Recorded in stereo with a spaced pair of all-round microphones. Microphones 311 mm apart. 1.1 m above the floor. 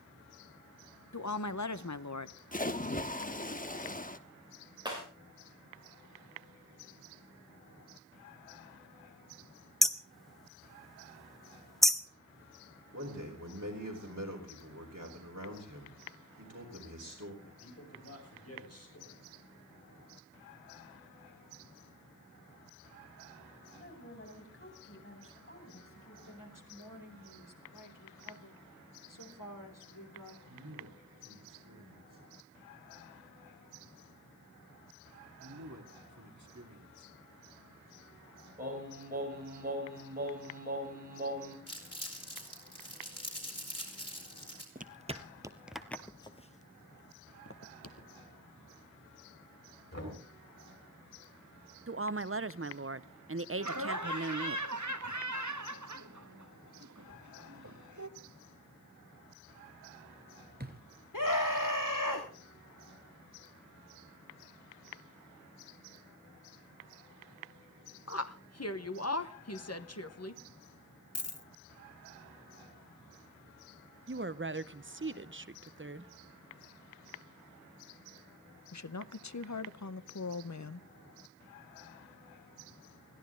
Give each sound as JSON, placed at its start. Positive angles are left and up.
{"t": 1.1, "sound": "a woman speaking", "side_deg": 60, "distance_m": 0.9}
{"t": 2.5, "sound": "a splash", "side_deg": 25, "distance_m": 1.0}
{"t": 4.8, "sound": "breaking glass", "side_deg": -15, "distance_m": 6.0}
{"t": 9.8, "sound": "hammering", "side_deg": 0, "distance_m": 1.1}
{"t": 12.9, "sound": "a man speaking", "side_deg": -60, "distance_m": 4.0}
{"t": 17.4, "sound": "a man speaking", "side_deg": 50, "distance_m": 6.5}
{"t": 23.7, "sound": "a woman speaking", "side_deg": 40, "distance_m": 6.0}
{"t": 26.3, "sound": "a woman speaking", "side_deg": 85, "distance_m": 3.5}
{"t": 30.4, "sound": "a man speaking", "side_deg": -75, "distance_m": 4.5}
{"t": 35.4, "sound": "a man speaking", "side_deg": -60, "distance_m": 2.0}
{"t": 38.6, "sound": "singing", "side_deg": -30, "distance_m": 5.5}
{"t": 41.7, "sound": "crumpling", "side_deg": 50, "distance_m": 4.5}
{"t": 44.8, "sound": "footsteps", "side_deg": -25, "distance_m": 1.3}
{"t": 49.9, "sound": "knocking", "side_deg": 55, "distance_m": 8.5}
{"t": 51.9, "sound": "a woman speaking", "side_deg": -45, "distance_m": 0.6}
{"t": 53.6, "sound": "laughter", "side_deg": -65, "distance_m": 1.3}
{"t": 57.1, "sound": "a thud", "side_deg": -30, "distance_m": 1.9}
{"t": 61.1, "sound": "a scream", "side_deg": 80, "distance_m": 2.0}
{"t": 68.1, "sound": "a woman speaking", "side_deg": 50, "distance_m": 1.1}
{"t": 71.2, "sound": "a dropped coin", "side_deg": 55, "distance_m": 0.9}
{"t": 74.1, "sound": "a woman speaking", "side_deg": -40, "distance_m": 0.6}
{"t": 78.7, "sound": "a woman speaking", "side_deg": 60, "distance_m": 0.6}